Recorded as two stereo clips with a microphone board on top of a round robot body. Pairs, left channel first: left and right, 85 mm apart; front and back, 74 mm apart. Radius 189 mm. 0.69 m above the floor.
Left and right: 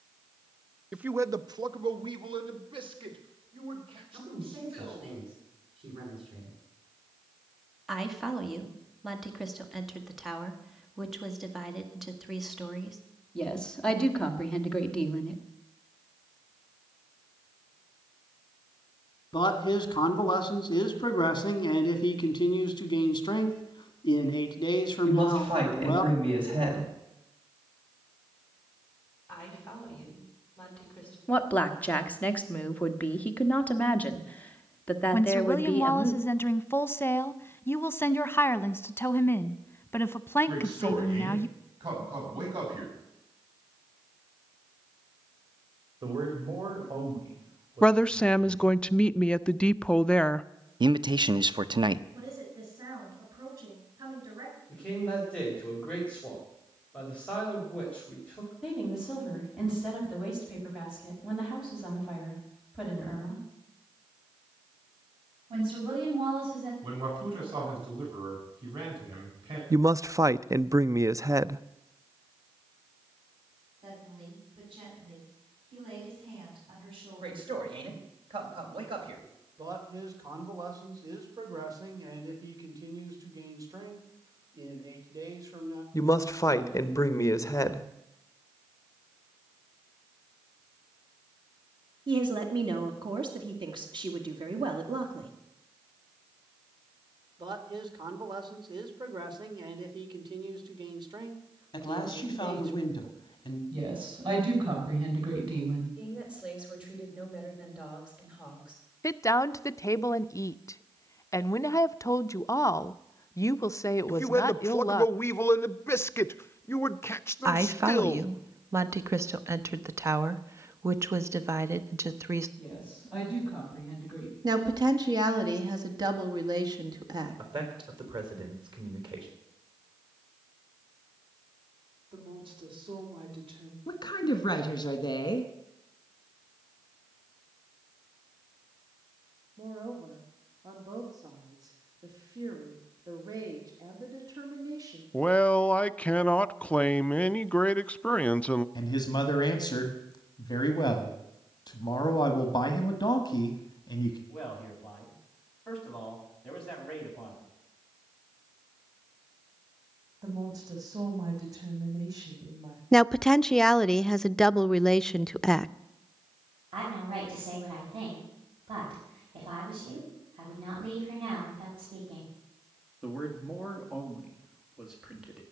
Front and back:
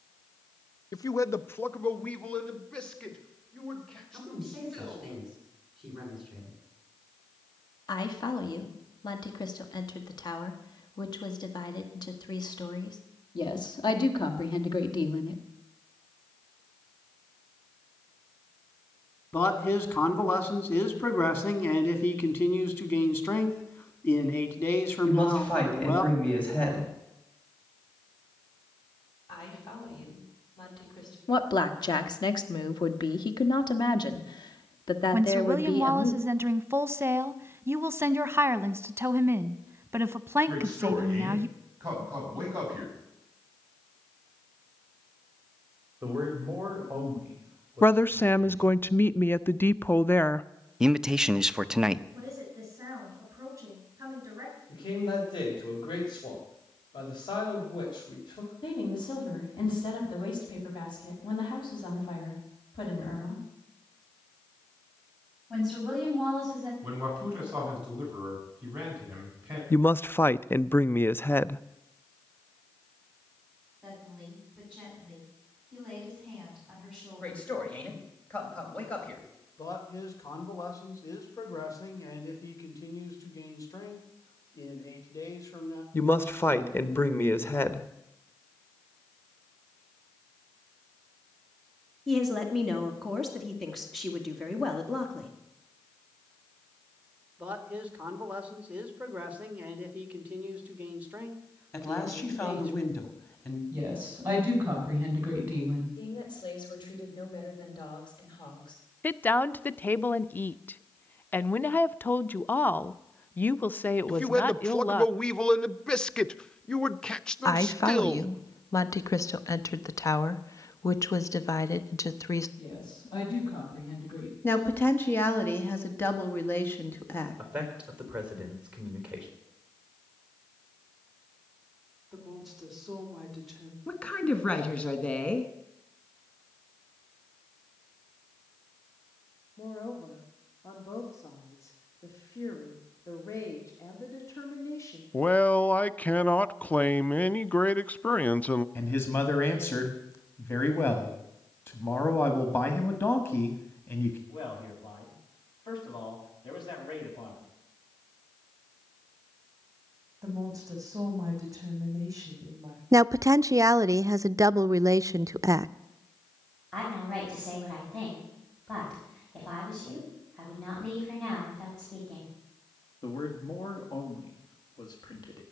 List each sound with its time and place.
0.9 s a man speaking: 10° right, 0.6 m; by 5.1 s 85° right, 4.5 m
4.1 s a man speaking: 95° right, 8 m
7.9 s a woman speaking: straight ahead, 2 m
13.3 s a woman speaking: 10° left, 2 m
19.3 s a man speaking: 60° left, 2.0 m
25.0 s a man speaking: 75° right, 5.5 m
29.3 s a woman speaking: 15° left, 6.5 m
31.3 s a woman speaking: 20° left, 1.4 m
35.1 s a woman speaking: 140° left, 0.8 m
40.5 s a man speaking: 120° right, 7.5 m
46.0 s a man speaking: 115° right, 3.5 m
47.8 s a woman speaking: 25° left, 0.6 m
50.8 s a man speaking: 100° right, 0.7 m
52.1 s a woman speaking: 125° right, 7.5 m
54.7 s a man speaking: 15° left, 3.5 m
58.6 s a woman speaking: 5° right, 5.5 m
65.5 s a woman speaking: 90° right, 8 m
66.8 s a man speaking: 110° right, 9.5 m
69.7 s a man speaking: 55° right, 0.5 m
73.8 s a woman speaking: 100° right, 7 m
77.2 s a man speaking: 75° right, 4 m
79.6 s a man speaking: 45° right, 3 m
85.9 s a man speaking: 50° left, 1.2 m
92.1 s a woman speaking: 90° right, 2 m
97.4 s a man speaking: 110° right, 2.5 m
101.7 s a woman speaking: 50° left, 2 m
103.7 s a woman speaking: 115° right, 6 m
106.0 s a woman speaking: 10° right, 5.5 m
109.0 s a woman speaking: 55° left, 0.6 m
114.1 s a man speaking: 70° left, 0.7 m
117.5 s a woman speaking: 35° right, 1.0 m
122.6 s a woman speaking: 5° right, 5 m
124.4 s a woman speaking: 60° right, 2 m
127.4 s a man speaking: 105° right, 4 m
132.1 s a woman speaking: 90° right, 4 m
133.9 s a woman speaking: 70° left, 1.5 m
139.6 s a woman speaking: 45° right, 2.5 m
145.1 s a man speaking: 35° left, 0.6 m
148.8 s a man speaking: 60° left, 1.7 m
154.3 s a man speaking: 10° left, 5 m
160.2 s a woman speaking: 135° right, 6.5 m
162.9 s a woman speaking: 175° left, 0.5 m
166.7 s a woman speaking: 90° right, 6 m
173.0 s a man speaking: 5° right, 2 m